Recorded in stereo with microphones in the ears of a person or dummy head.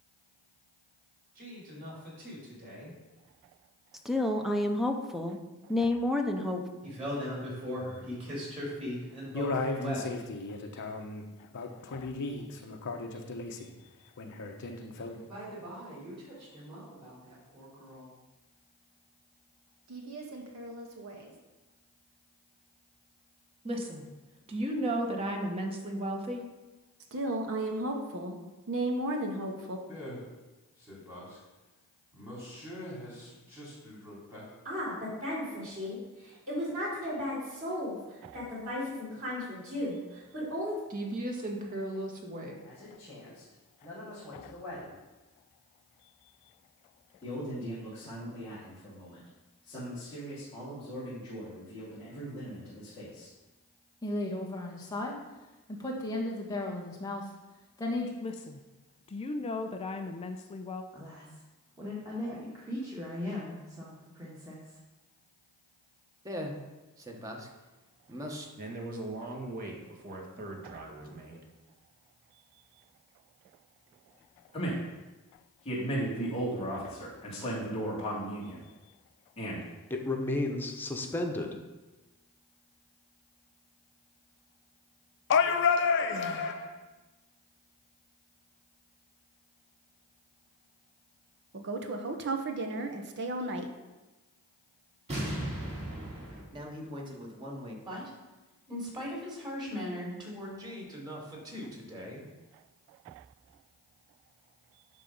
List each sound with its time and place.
1.4 s a man speaking: 55° right (ahead or behind), 5 m
3.9 s a woman speaking: centre (ahead or behind), 0.7 m
6.8 s a man speaking: 35° right (ahead or behind), 5 m
9.3 s a man speaking: 55° left (ahead or behind), 1.1 m
15.3 s a woman speaking: 30° right (ahead or behind), 3.5 m
19.9 s a woman speaking: 80° right, 1.9 m
23.6 s a woman speaking: 30° right (ahead or behind), 1.4 m
27.0 s a woman speaking: 70° right (ahead or behind), 1.4 m
29.9 s a man speaking: 10° right (ahead or behind), 3.5 m
34.6 s a woman speaking: 40° right (ahead or behind), 4 m
40.9 s a woman speaking: 45° right (ahead or behind), 1.8 m
42.6 s a man speaking: 5° right (ahead or behind), 3.5 m
47.2 s a man speaking: 15° left (ahead or behind), 3.5 m
54.0 s a woman speaking: 15° left (ahead or behind), 1.4 m
58.2 s a woman speaking: 30° left (ahead or behind), 0.5 m
60.9 s a woman speaking: 20° right (ahead or behind), 1.7 m
66.2 s a man speaking: 20° right (ahead or behind), 1.3 m
68.6 s a man speaking: 50° right (ahead or behind), 1.8 m
74.5 s a man speaking: 25° left (ahead or behind), 2.5 m
79.9 s a man speaking: 10° left (ahead or behind), 1.0 m
85.3 s a shout: 60° left (ahead or behind), 1.0 m
91.5 s a woman speaking: 60° right (ahead or behind), 1.1 m
95.1 s an explosion: 35° right (ahead or behind), 3 m
96.5 s a man speaking: 30° right (ahead or behind), 1.6 m
97.8 s a woman speaking: 25° right (ahead or behind), 3.5 m
100.6 s a man speaking: 25° right (ahead or behind), 2 m